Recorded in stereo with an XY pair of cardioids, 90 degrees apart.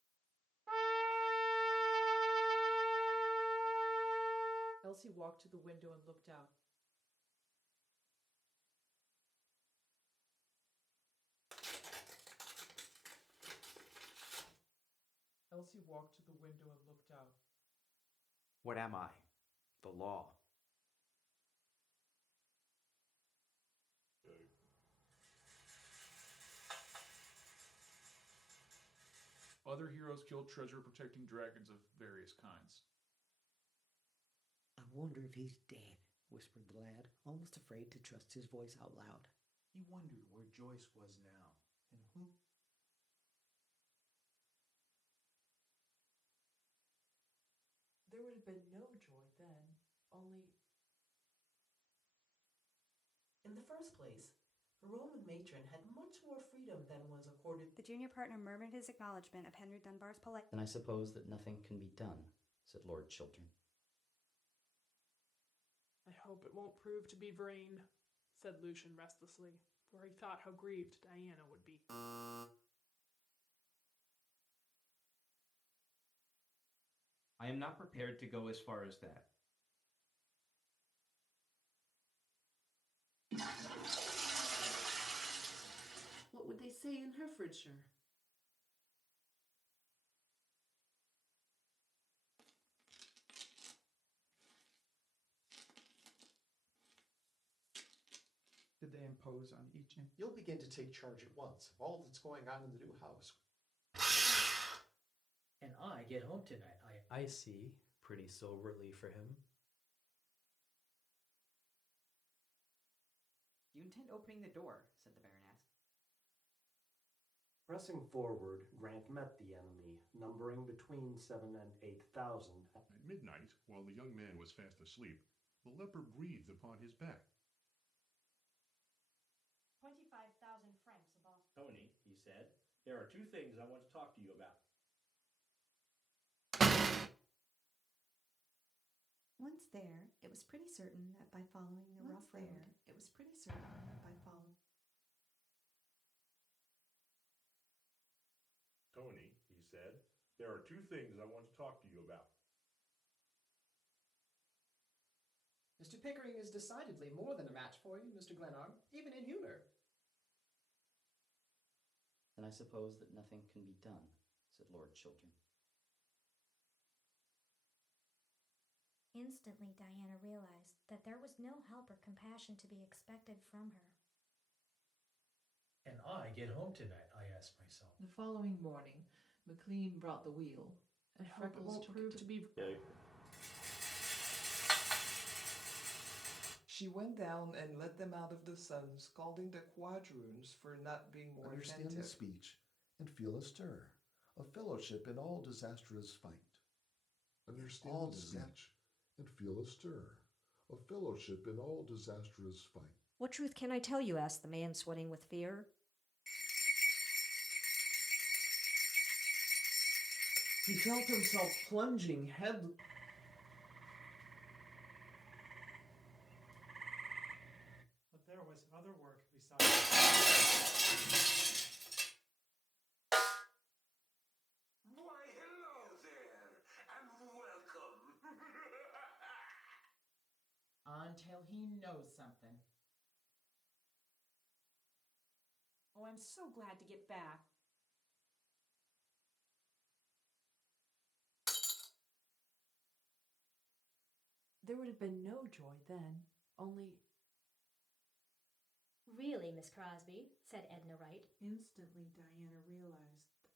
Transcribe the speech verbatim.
Elsie walked to the window and looked out. Elsie walked to the window and looked out. What am I? The law. Okay. Other heroes kill treasure protecting dragons of various kinds. I wonder if he's dead, whispered the lad, almost afraid to trust his voice out loud. He wondered where Joyce was now, and who... There would have been no joy then, only... In the first place, the Roman matron had much more freedom than was accorded... The junior partner murmured his acknowledgement of Henry Dunbar's polite... Then I suppose that nothing can be done, said Lord Chiltern. I hope it won't prove to be Vereen, said Lucian restlessly, for he thought how grieved Diana would be. I am not prepared to go as far as that. What would they say in Herefordshire? Did they impose on each? You'll begin to take charge at once of all that's going on in the new house. And I get home tonight. I, I see, pretty soberly for him. Do you intend opening the door? Said the Baroness. Pressing forward, Grant met the enemy, numbering between seven and eight thousand. At midnight, while the young man was fast asleep, the leper breathed upon his back. Twenty-five thousand francs above. Tony, he said, there are two things I want to talk to you about. Once there, it was pretty certain that by following the rough road, it was pretty certain that by following... Tony, he said, there are two things I want to talk to you about. Mister Pickering is decidedly more than a match for you, Mister Glenarm, even in humor. Then I suppose that nothing can be done, said Lord Chiltern. Instantly, Diana realized that there was no help or compassion to be expected from her. And I get home tonight, I asked myself. The following morning, McLean brought the wheel, and Freckles took it to, to be... Okay. She went down and let them out of the sun, scalding the quadroons for not being more Understand attentive. Understand the speech, and feel a stir, a fellowship in all disastrous fight. Understand all the speech, and feel a stir, a fellowship in all disastrous fight. What truth can I tell you? Asked the man, sweating with fear. He felt himself plunging head... But there was other work besides... Why, hello there, and welcome. Until he knows something. Oh, I'm so glad to get back. There would have been no joy then, only... Really, Miss Crosby, said Edna Wright. Instantly, Diana realized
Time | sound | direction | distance
0.7 | a trumpet | 45° right | 1.9 m
4.8 | a woman speaking | 50° right | 1.2 m
11.5 | tearing paper | 20° right | 1.8 m
15.5 | a woman speaking | 50° left | 0.8 m
18.6 | a man speaking | 65° left | 0.6 m
24.2 | a rattle | 60° right | 2.0 m
29.6 | a man speaking | 60° right | 0.9 m
34.8 | a man speaking | 15° right | 0.7 m
39.7 | a man speaking | 40° right | 1.4 m
48.1 | a woman speaking | 25° right | 2 m
53.4 | a woman speaking | 55° right | 2.5 m
57.8 | a woman speaking | 25° left | 0.7 m
60.5 | a man speaking | 15° left | 0.9 m
66.1 | a woman speaking | 45° left | 0.7 m
71.9 | a buzzer | 40° right | 1.3 m
77.4 | a man speaking | 10° left | 1.3 m
83.3 | a toilet flushing | 65° right | 1.6 m
86.3 | a woman speaking | 5° right | 2 m
92.4 | a rattle | 35° right | 0.7 m
98.8 | a man speaking | 55° right | 0.7 m
100.2 | a man speaking | 15° right | 1.8 m
103.9 | a drill | 50° right | 2.5 m
105.6 | a man speaking | 45° right | 1.7 m
107.1 | a man speaking | 65° left | 0.7 m
113.7 | a man speaking | 25° right | 1.2 m
117.7 | a man speaking | 40° right | 2 m
122.9 | a man speaking | 35° right | 0.7 m
129.8 | a woman speaking | 55° right | 2.5 m
131.6 | a man speaking | 50° right | 2 m
136.5 | a door slam | 50° right | 0.6 m
139.4 | a woman speaking | 30° right | 1.1 m
142.0 | a woman speaking | 60° right | 1.4 m
143.5 | an explosion | 15° left | 1.1 m
148.9 | a man speaking | 30° right | 2 m
155.8 | a man speaking | 50° right | 2.5 m
162.4 | a man speaking | 40° right | 1.3 m
169.1 | a woman speaking | 10° left | 1.2 m
175.8 | a man speaking | 55° right | 2.5 m
178.0 | a woman speaking | 50° right | 1.5 m
181.2 | a woman speaking | 65° right | 1.0 m
182.6 | a rattle | 15° right | 1.3 m
186.7 | a woman speaking | 70° right | 1.2 m
191.4 | a man speaking | 60° left | 0.8 m
197.5 | a man speaking | 30° left | 0.8 m
203.2 | a woman speaking | straight ahead | 0.6 m
206.3 | a bell | 25° left | 1.0 m
210.7 | a woman speaking | 30° right | 0.9 m
212.8 | a bird | 35° right | 0.6 m
218.1 | a man speaking | 55° right | 1.8 m
219.6 | breaking glass | 15° right | 2.5 m
223.1 | a snare drum | 25° right | 0.9 m
224.8 | laughter | 50° right | 2 m
230.8 | a woman speaking | 10° right | 2.5 m
235.9 | a woman speaking | 15° right | 1.2 m
241.5 | breaking glass | 15° left | 1.3 m
244.6 | a woman speaking | 70° right | 0.7 m
249.1 | a woman speaking | 10° right | 1.4 m
251.4 | a woman speaking | 5° right | 2 m